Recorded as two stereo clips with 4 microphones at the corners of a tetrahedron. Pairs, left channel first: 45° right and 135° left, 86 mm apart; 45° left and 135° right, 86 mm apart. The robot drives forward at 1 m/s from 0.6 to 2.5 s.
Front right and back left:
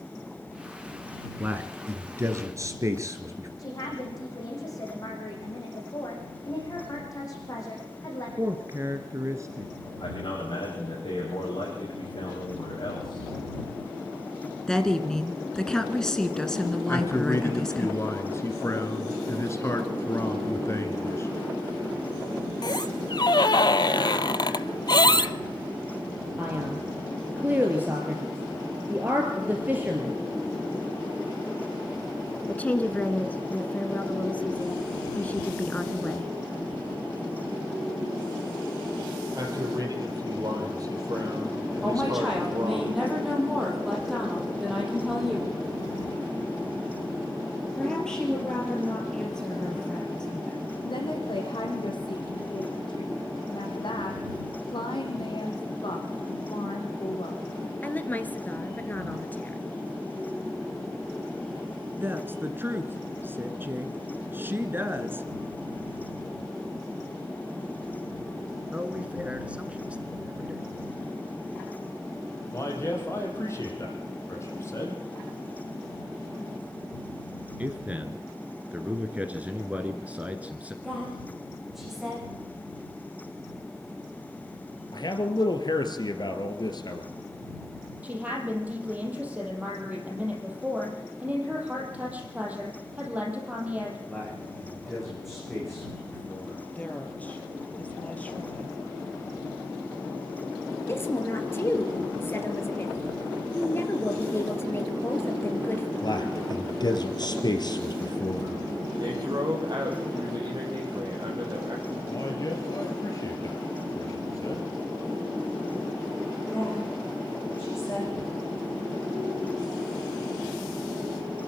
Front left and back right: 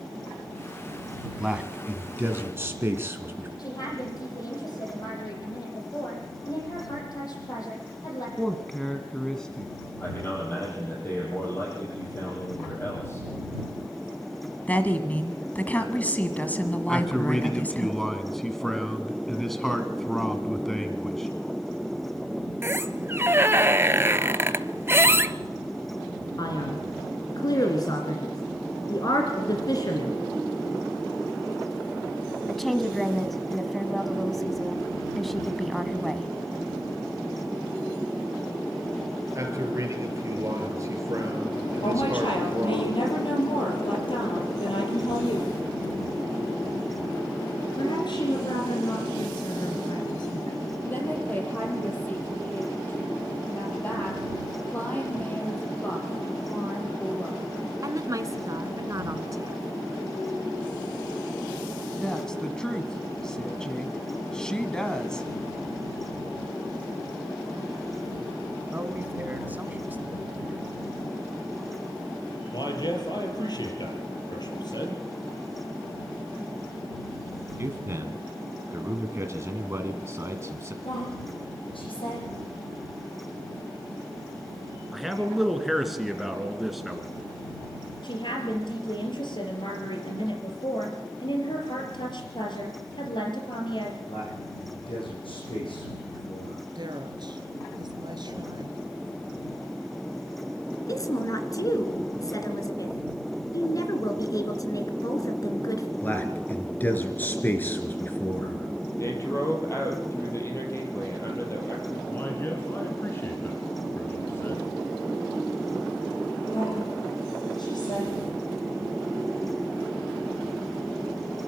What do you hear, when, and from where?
1.4 s a man speaking: 155° left, 1.4 m; by 3.5 s 170° left, 2 m
3.6 s a woman speaking: 5° left, 7 m
8.4 s a man speaking: 120° left, 1.4 m
10.0 s a man speaking: 20° right, 7 m
14.7 s a woman speaking: 25° left, 1.4 m
16.9 s a man speaking: 40° right, 1.5 m
22.6 s a squeak: 75° right, 0.6 m
26.4 s a man speaking: 70° left, 2 m
32.5 s a woman speaking: 35° right, 1.0 m
39.4 s a man speaking: 175° left, 4 m
41.8 s a woman speaking: 50° left, 5.5 m
47.8 s a woman speaking: 35° left, 3 m
50.8 s a woman speaking: 25° right, 4.5 m
57.8 s a woman speaking: 105° right, 1.6 m
62.0 s a woman speaking: 115° left, 1.3 m
68.7 s a man speaking: 170° right, 1.4 m
72.5 s a man speaking: 10° left, 4 m
77.6 s a man speaking: 165° right, 1.4 m
80.8 s a woman speaking: 50° left, 9 m
84.9 s a man speaking: 45° right, 2.5 m
88.0 s a woman speaking: 65° left, 4.5 m
94.1 s a man speaking: 50° left, 8 m
96.7 s a woman speaking: 115° right, 2.5 m
100.8 s a woman speaking: 10° left, 2.5 m
106.0 s a man speaking: 20° right, 2.5 m
109.0 s a man speaking: 100° left, 4 m
112.1 s a man speaking: 10° right, 1.9 m
116.5 s a woman speaking: 20° left, 7.5 m